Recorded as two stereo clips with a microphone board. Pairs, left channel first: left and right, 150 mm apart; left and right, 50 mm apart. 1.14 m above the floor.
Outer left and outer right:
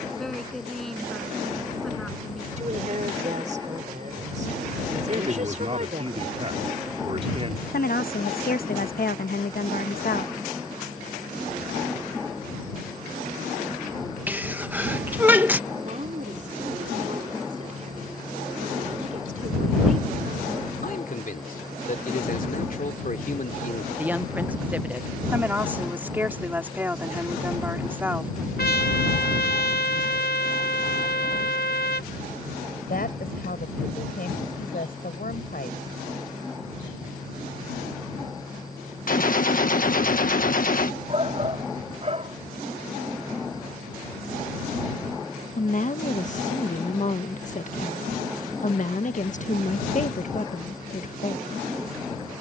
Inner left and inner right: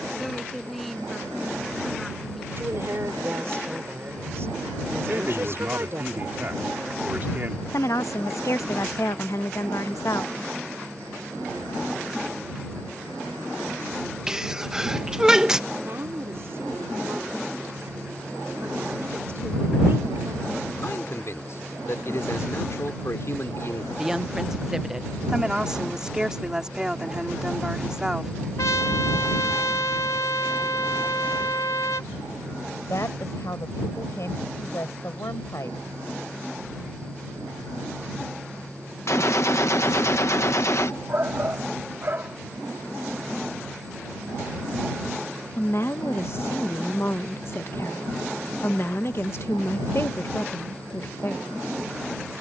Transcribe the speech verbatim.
Very good name for monogamy. Sandy was not a feudal pet, or his kin. Clement Austin was scarcely less pale than Henry Dunbar himself. The young prince exhibited. Clement Austin was scarcely less pale than Henry Dunbar himself. That is how the people came to possess the worm pipe. And now we are seeing a man, said Clement, a man against whom my favorite weapon is faith.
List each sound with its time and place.
0.2 s a woman speaking: centre (ahead or behind)
2.6 s a woman speaking: 50° right (ahead or behind)
5.0 s a man speaking: 40° right (ahead or behind)
7.7 s a woman speaking: 70° left (ahead or behind)
14.3 s a sneeze: 10° right (ahead or behind)
15.7 s a woman speaking: 50° right (ahead or behind)
20.8 s a man speaking: 60° left (ahead or behind)
24.0 s a woman speaking: 10° right (ahead or behind)
25.3 s a woman speaking: 10° right (ahead or behind)
28.6 s a trumpet: 80° left
32.9 s a woman speaking: 70° left (ahead or behind)
39.1 s a gunshot: 60° left (ahead or behind)
41.1 s a shout: 40° right (ahead or behind)
45.6 s a woman speaking: 50° left (ahead or behind)